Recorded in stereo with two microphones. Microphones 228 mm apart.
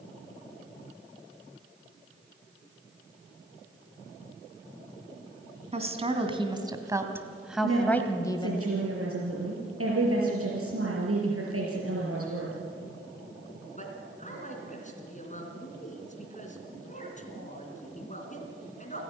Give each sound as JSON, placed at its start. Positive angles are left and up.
{"t": 5.7, "sound": "a woman speaking", "side_deg": -30, "distance_m": 2.5}
{"t": 7.6, "sound": "a woman speaking", "side_deg": -80, "distance_m": 4.5}
{"t": 13.8, "sound": "a man speaking", "side_deg": 35, "distance_m": 3.5}